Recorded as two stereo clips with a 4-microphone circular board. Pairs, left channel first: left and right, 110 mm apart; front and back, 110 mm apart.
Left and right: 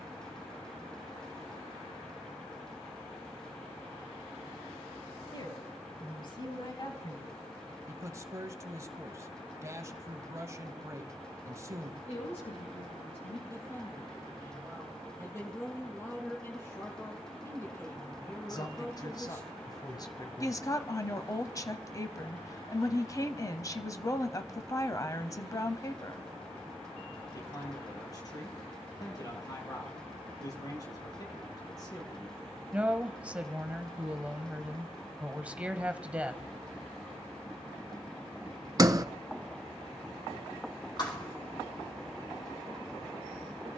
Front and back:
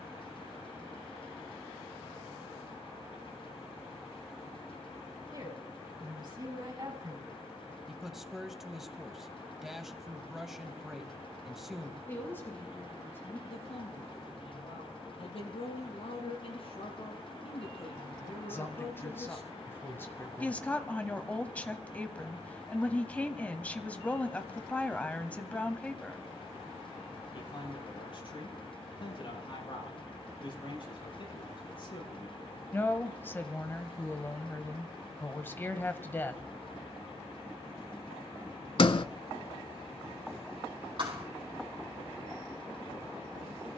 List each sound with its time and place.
5.3 s a woman speaking: 130° left, 5.5 m
7.9 s a man speaking: 95° right, 1.2 m
12.1 s a woman speaking: 70° left, 8.5 m
13.5 s a man speaking: 25° left, 9.5 m
18.5 s a man speaking: 60° left, 1.8 m
20.4 s a woman speaking: 65° left, 1.3 m
27.3 s a man speaking: 35° left, 7.5 m
32.7 s a woman speaking: 30° right, 1.1 m
38.8 s a sliding door: 35° right, 0.6 m
41.0 s a thud: 140° left, 3.5 m